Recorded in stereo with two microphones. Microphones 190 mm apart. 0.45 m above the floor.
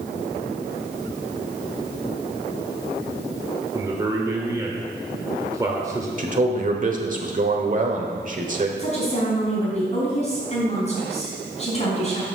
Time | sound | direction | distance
3.7 | a man speaking | 20° right (ahead or behind) | 1.4 m
6.2 | a man speaking | 45° right (ahead or behind) | 1.3 m
8.8 | a woman speaking | 35° left (ahead or behind) | 4.5 m